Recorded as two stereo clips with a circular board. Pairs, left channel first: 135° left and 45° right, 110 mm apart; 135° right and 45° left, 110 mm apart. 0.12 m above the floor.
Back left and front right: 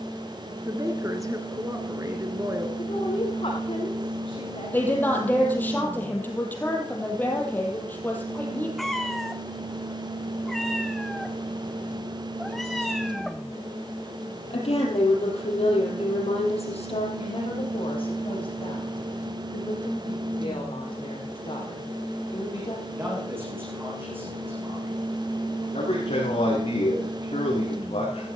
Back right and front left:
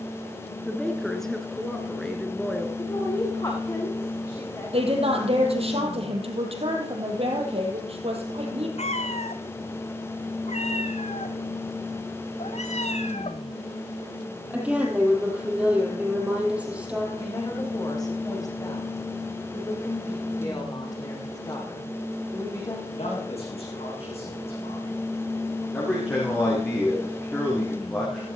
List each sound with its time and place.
0.7 s a woman speaking: 55° right, 1.7 m
2.8 s a woman speaking: 175° left, 7.5 m
4.7 s a woman speaking: 65° left, 4 m
8.8 s a cat meowing: 135° right, 1.3 m
14.5 s a woman speaking: 125° left, 4.5 m
17.2 s a woman speaking: 170° left, 6.5 m
22.9 s a man speaking: 115° right, 9 m
25.7 s a man speaking: 155° left, 5.5 m